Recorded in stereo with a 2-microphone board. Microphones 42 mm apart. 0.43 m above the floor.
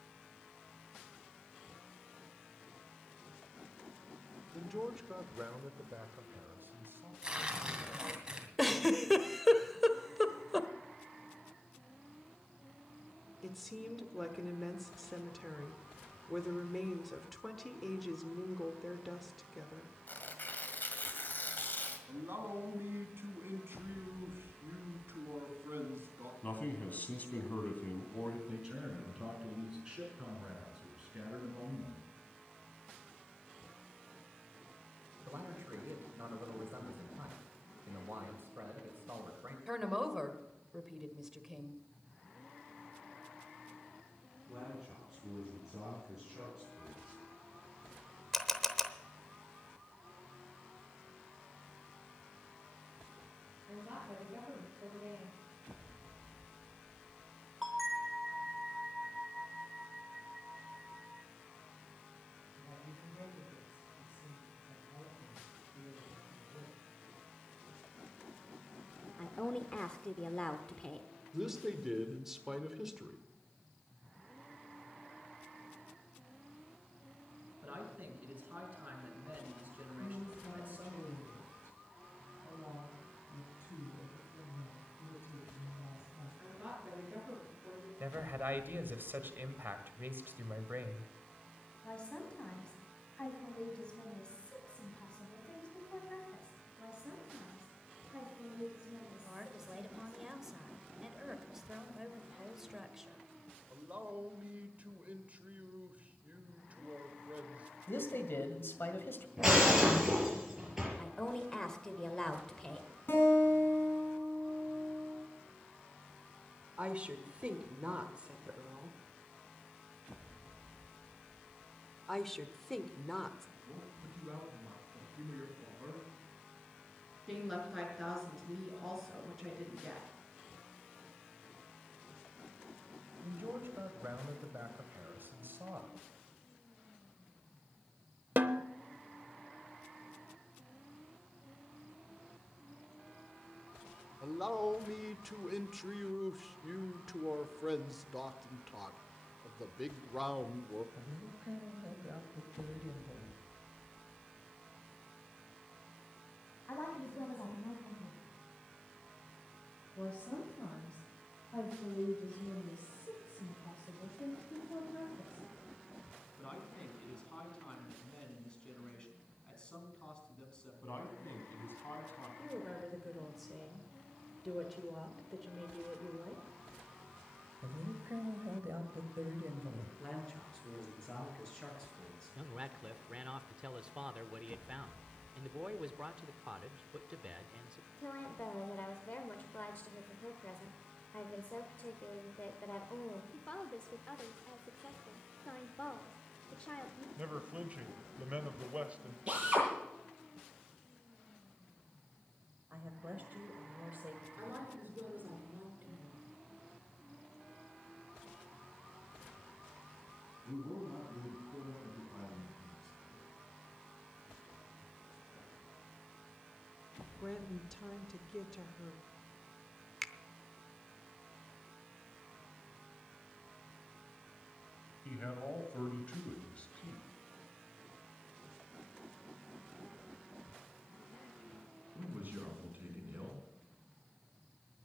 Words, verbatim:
When George got round at the back of Harrison, it seemed like an immense cemetery where the remains of twenty ages mingled their dust together. Allow me to introduce you to our friend Scott. Nothing has since been heard of him, or if they turned and talked to his ship comrades who were scattered among them. The latter tree not a little resembles in type, in the wide spread of its stalwart branches. Turn him over, repeated Mister King. Lamb chops were as exotic as shark's fins. There's not by the government for the day. I only asked to be allowed to pay. This they did in spite of history. But I think it is high time that men in this generation had some movement. Along with two Never had ideas of such impact raced through my brain. Why, sometimes I've believed as many as six impossible things before breakfast. Why, sometimes I've believed as many as art was laid upon the outside, and earth was thrown over the whole structure. Allow me to introduce you to our friends. This they did in spite of history. I only asked to be allowed to pay. I should think not, said the Earl. I should think not. What put you out in my humor your father? King left five thousand to me also, which I didn't get. When George got round at the back of Harrison, saw it. Allow me to introduce you to our friends Dot and Tot of the Big Round Work. I like you as well as I can help you. Well, sometimes I've believed as many as six impossible things before breakfast. But I think it is high time that men in this generation, at some cost to themselves, but I think it is high time. You remember the good old saying, do what you want, that you may do what you like? The little colonel held out the third envelope. Lamb chops were as exotic as shark's fins. Young Ratcliffe ran off to tell his father what he had found, and the boy was brought to the cottage, put to bed, and tell Aunt Bella that I was very much obliged to her for her present. I've been so particular with it that I've only he followed this with others as successful. Signed Balls, the child never flinching, the men of the West and I have blessed you and your safety. I like it as well as I love to. We will not be put up into island. Grant me time to get to her. He had all thirty-two in his teeth. When was your uncle taken ill?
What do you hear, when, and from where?
4.5 s a man speaking: 10° left (ahead or behind), 0.8 m; by 7.1 s 70° right (ahead or behind), 2 m
7.2 s tearing paper: 20° right (ahead or behind), 2.5 m
8.6 s a giggle: centre (ahead or behind), 0.9 m
13.4 s a woman speaking: centre (ahead or behind), 1.1 m
20.1 s tearing paper: 50° left (ahead or behind), 2 m
22.1 s a man speaking: 70° right (ahead or behind), 3 m
26.4 s a man speaking: 45° left (ahead or behind), 3 m
28.5 s a man speaking: 20° right (ahead or behind), 6 m
35.3 s a man speaking: 60° right (ahead or behind), 2.5 m
39.7 s a woman speaking: 10° right (ahead or behind), 1.6 m
44.5 s a man speaking: 10° right (ahead or behind), 6 m
48.3 s a camera shutter: 5° left (ahead or behind), 0.9 m
53.7 s a woman speaking: 30° right (ahead or behind), 8 m
57.6 s a bell: centre (ahead or behind), 1.4 m
62.5 s a man speaking: 65° left (ahead or behind), 8 m
69.2 s a woman speaking: 20° left (ahead or behind), 0.8 m
71.3 s a man speaking: 10° right (ahead or behind), 1.4 m
77.6 s a man speaking: 40° right (ahead or behind), 5 m
80.0 s a woman speaking: 65° left (ahead or behind), 9 m
86.4 s a woman speaking: 20° right (ahead or behind), 6.5 m
88.0 s a man speaking: 60° right (ahead or behind), 1.7 m
91.8 s a woman speaking: 25° left (ahead or behind), 4 m
96.8 s a woman speaking: 20° right (ahead or behind), 7 m
99.2 s a woman speaking: 10° right (ahead or behind), 1.6 m
103.7 s a man speaking: 40° right (ahead or behind), 1.7 m
107.9 s a man speaking: 65° left (ahead or behind), 2 m
109.4 s breaking glass: 10° right (ahead or behind), 5.5 m
111.0 s a woman speaking: 15° left (ahead or behind), 1.9 m
113.1 s a guitar: 65° left (ahead or behind), 4.5 m
116.8 s a woman speaking: 30° right (ahead or behind), 1.5 m
122.1 s a woman speaking: 5° left (ahead or behind), 1.1 m
123.6 s a man speaking: 10° right (ahead or behind), 3.5 m
127.3 s a woman speaking: 5° right (ahead or behind), 6 m
133.2 s a man speaking: 60° right (ahead or behind), 2.5 m
138.4 s a snare drum: 50° right (ahead or behind), 0.6 m
144.2 s a man speaking: 5° right (ahead or behind), 0.8 m
150.9 s a woman speaking: 20° right (ahead or behind), 1.9 m
156.7 s a woman speaking: 60° left (ahead or behind), 2.5 m
159.9 s a woman speaking: 30° left (ahead or behind), 8.5 m
166.4 s a man speaking: 25° left (ahead or behind), 4 m
170.8 s a man speaking: 65° left (ahead or behind), 4 m
172.4 s a woman speaking: centre (ahead or behind), 1.5 m
177.6 s a woman speaking: 65° right (ahead or behind), 1.6 m
180.0 s a man speaking: 20° left (ahead or behind), 7 m
182.3 s a man speaking: 25° right (ahead or behind), 0.9 m
188.0 s a woman speaking: 45° left (ahead or behind), 1.0 m
193.3 s a woman speaking: 30° left (ahead or behind), 0.8 m
197.2 s a man speaking: 35° right (ahead or behind), 1.4 m
199.3 s a drill: 25° right (ahead or behind), 9 m
202.7 s a woman speaking: 45° right (ahead or behind), 1.4 m
204.4 s a woman speaking: 45° right (ahead or behind), 6 m
210.4 s a man speaking: 5° left (ahead or behind), 3.5 m
217.2 s a woman speaking: 10° left (ahead or behind), 0.8 m
220.0 s a finger snap: 10° left (ahead or behind), 0.7 m
225.1 s a man speaking: 35° left (ahead or behind), 2.5 m
231.9 s a man speaking: 45° right (ahead or behind), 4.5 m